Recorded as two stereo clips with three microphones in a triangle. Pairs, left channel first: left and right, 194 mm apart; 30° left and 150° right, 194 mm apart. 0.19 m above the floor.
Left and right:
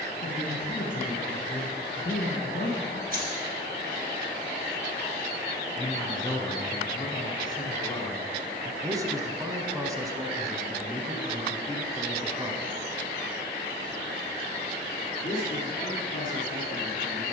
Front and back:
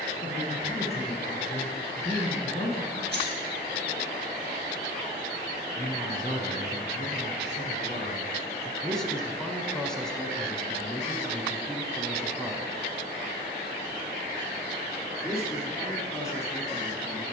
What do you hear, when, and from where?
0.2 s a man speaking: 75° left, 2 m
3.1 s keys jangling: 125° right, 2.0 m
5.8 s a man speaking: 30° left, 1.8 m
8.8 s a man speaking: 50° right, 1.0 m
15.2 s a man speaking: 100° left, 2.5 m